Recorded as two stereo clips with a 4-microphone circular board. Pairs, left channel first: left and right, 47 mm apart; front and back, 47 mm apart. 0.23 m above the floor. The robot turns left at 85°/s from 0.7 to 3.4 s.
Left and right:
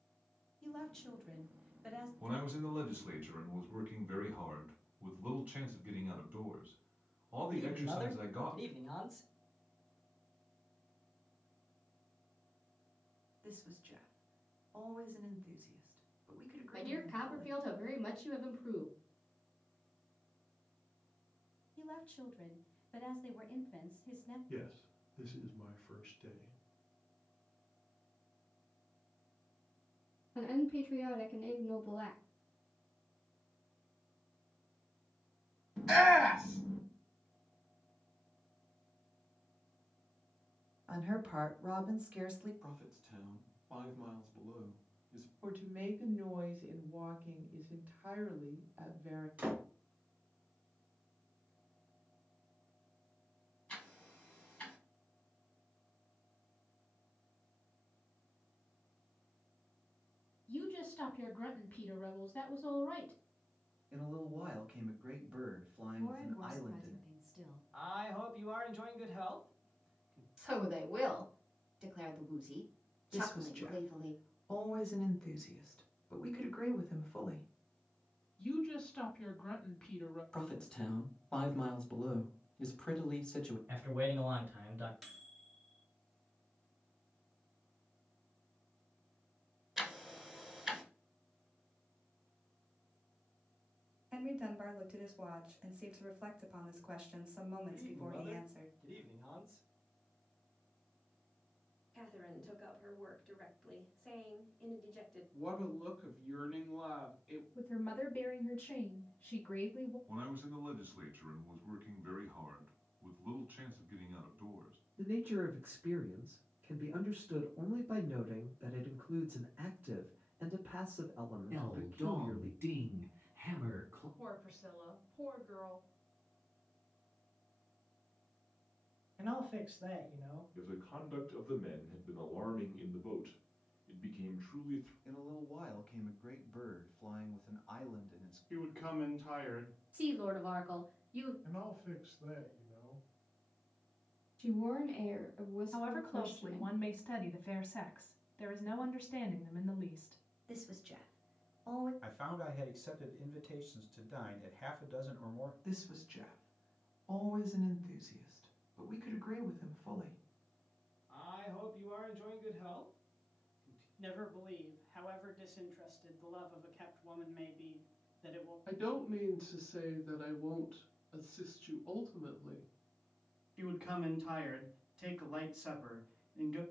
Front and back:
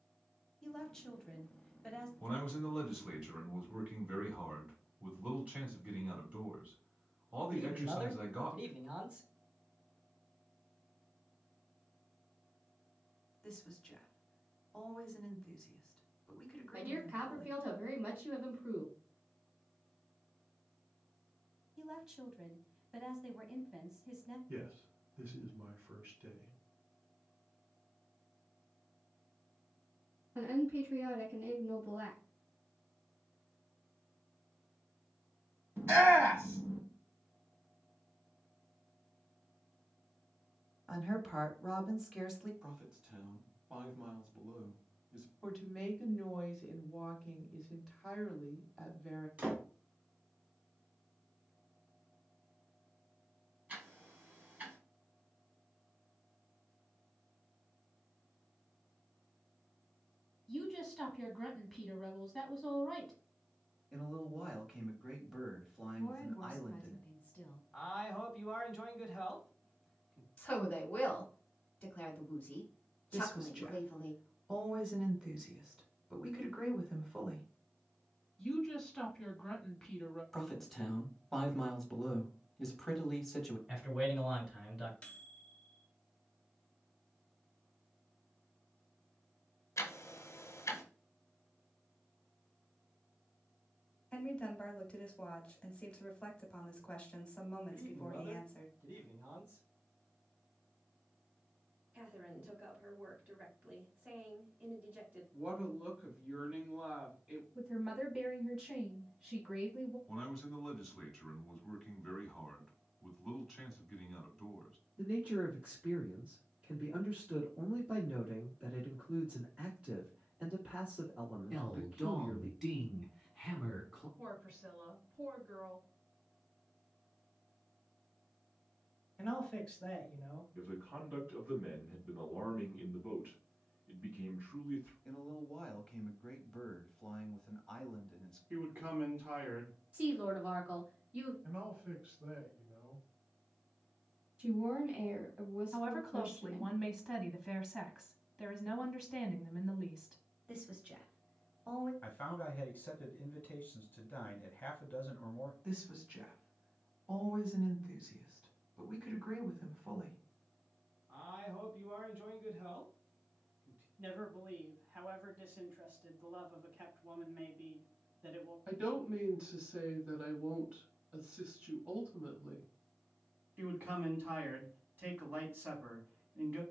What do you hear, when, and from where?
0.6 s a woman speaking: 60° left, 0.9 m; by 2.1 s 55° right, 0.9 m
2.2 s a man speaking: 30° right, 1.9 m; by 8.5 s 130° right, 1.9 m
7.5 s a man speaking: 170° left, 1.1 m
13.4 s a woman speaking: 75° right, 1.1 m
16.7 s a woman speaking: 165° left, 1.6 m
21.8 s a woman speaking: 105° left, 1.0 m
24.5 s a man speaking: 165° left, 1.5 m
30.4 s a woman speaking: 150° left, 1.9 m
35.8 s a shout: 175° left, 2.5 m
40.9 s a woman speaking: 115° right, 1.0 m
42.6 s a man speaking: 145° right, 0.9 m
45.4 s a woman speaking: 95° right, 1.2 m
49.4 s a door slam: 135° right, 1.4 m
53.7 s ticking: 140° left, 1.9 m
60.5 s a woman speaking: 95° left, 1.1 m
63.9 s a man speaking: 105° right, 0.9 m
66.0 s a woman speaking: 10° right, 1.5 m
67.7 s a man speaking: 115° right, 1.0 m
70.4 s a woman speaking: 25° right, 1.0 m
73.1 s a woman speaking: 150° left, 1.0 m
78.4 s a woman speaking: 60° left, 1.1 m
80.3 s a man speaking: 75° left, 0.9 m
83.7 s a man speaking: 105° right, 1.8 m
85.0 s a microwave: 5° right, 0.8 m
89.8 s ticking: 5° right, 0.8 m
94.1 s a woman speaking: 40° right, 1.2 m
97.7 s a man speaking: 175° left, 3 m
101.9 s a woman speaking: 170° left, 1.9 m
105.3 s a woman speaking: 175° left, 1.5 m
107.5 s a woman speaking: 130° left, 1.4 m
110.1 s a man speaking: 100° right, 1.4 m
115.0 s a man speaking: 125° right, 1.5 m
121.5 s a man speaking: 95° right, 1.5 m
124.2 s a woman speaking: 170° right, 2.5 m
129.2 s a man speaking: 55° right, 1.3 m
130.6 s a man speaking: 165° left, 2 m
135.1 s a man speaking: 50° left, 0.9 m
138.5 s a man speaking: 175° left, 1.5 m
139.9 s a woman speaking: 130° right, 1.7 m
141.4 s a man speaking: 175° right, 0.9 m
144.4 s a woman speaking: 140° left, 1.3 m
145.7 s a woman speaking: 110° left, 1.0 m
150.5 s a woman speaking: 165° right, 1.1 m
152.0 s a man speaking: straight ahead, 1.3 m
155.6 s a woman speaking: 160° right, 1.6 m
161.1 s a man speaking: 155° left, 1.9 m
164.0 s a man speaking: 175° left, 1.3 m
168.7 s a woman speaking: 145° left, 1.7 m
173.6 s a man speaking: 165° right, 1.6 m